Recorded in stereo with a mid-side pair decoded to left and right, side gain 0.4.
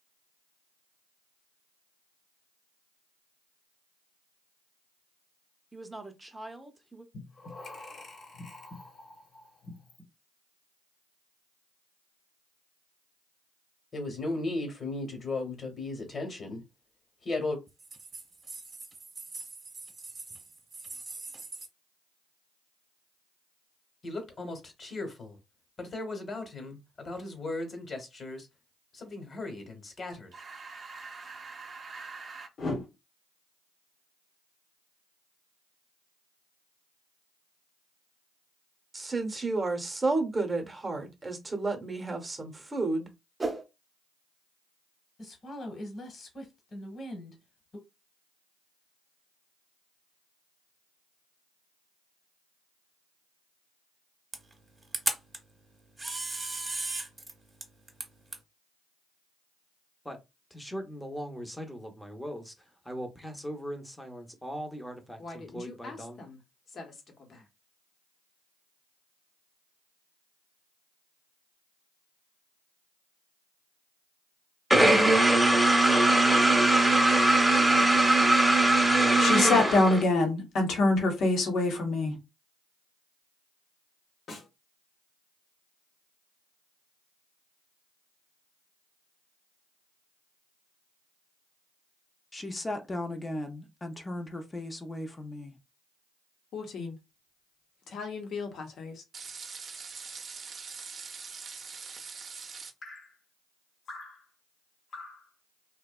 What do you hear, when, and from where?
5.7 s a woman speaking: 10° right, 0.7 m
7.1 s breathing: 50° left, 1.3 m
13.9 s a woman speaking: 45° left, 1.1 m
17.7 s a bell: 35° right, 1.1 m
24.0 s a man speaking: 45° left, 1.1 m
30.3 s breathing: 40° right, 0.8 m
32.6 s a whoosh: 60° left, 1.1 m
38.9 s a woman speaking: 25° right, 0.9 m
43.4 s a whoosh: 25° right, 0.7 m
45.2 s a woman speaking: 50° left, 1.3 m
54.3 s a camera shutter: 25° right, 1.0 m
60.0 s a man speaking: 5° left, 0.8 m
65.2 s a woman speaking: 50° left, 1.0 m
74.7 s a blender: 5° right, 0.9 m
79.2 s a woman speaking: 70° left, 1.0 m
84.3 s a snare drum: 50° left, 1.1 m
92.3 s a woman speaking: 25° left, 0.6 m
96.5 s a woman speaking: 70° left, 0.8 m
99.1 s frying: 50° right, 0.6 m
102.8 s dripping: 55° left, 0.9 m